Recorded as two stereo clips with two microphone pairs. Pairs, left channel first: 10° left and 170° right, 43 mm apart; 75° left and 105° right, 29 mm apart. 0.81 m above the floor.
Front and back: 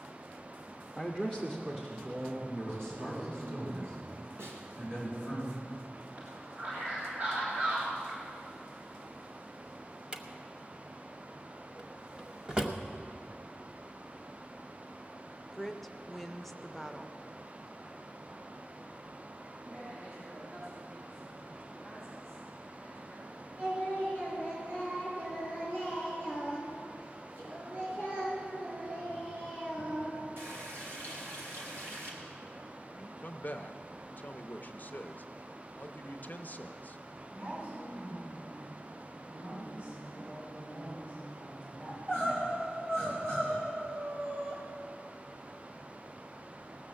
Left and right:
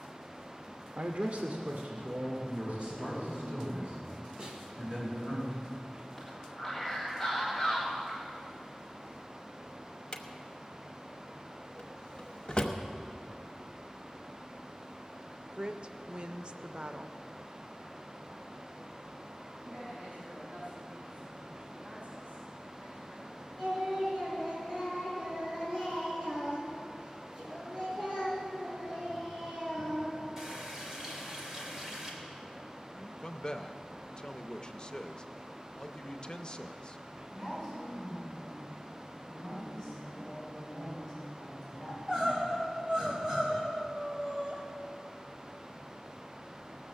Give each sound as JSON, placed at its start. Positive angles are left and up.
{"t": 1.0, "sound": "a man speaking", "azimuth_deg": -95, "distance_m": 0.7}
{"t": 2.5, "sound": "a man speaking", "azimuth_deg": -160, "distance_m": 5.5}
{"t": 4.4, "sound": "a snare drum", "azimuth_deg": -170, "distance_m": 2.0}
{"t": 6.2, "sound": "a man speaking", "azimuth_deg": 150, "distance_m": 1.9}
{"t": 10.1, "sound": "a drawer", "azimuth_deg": 125, "distance_m": 0.9}
{"t": 15.5, "sound": "a woman speaking", "azimuth_deg": -80, "distance_m": 0.7}
{"t": 19.6, "sound": "a woman speaking", "azimuth_deg": -150, "distance_m": 5.5}
{"t": 23.6, "sound": "singing", "azimuth_deg": 175, "distance_m": 6.0}
{"t": 30.4, "sound": "a running tap", "azimuth_deg": 180, "distance_m": 2.5}
{"t": 33.0, "sound": "a man speaking", "azimuth_deg": 30, "distance_m": 0.7}
{"t": 37.3, "sound": "a woman speaking", "azimuth_deg": 155, "distance_m": 6.0}
{"t": 41.9, "sound": "crying", "azimuth_deg": -175, "distance_m": 4.0}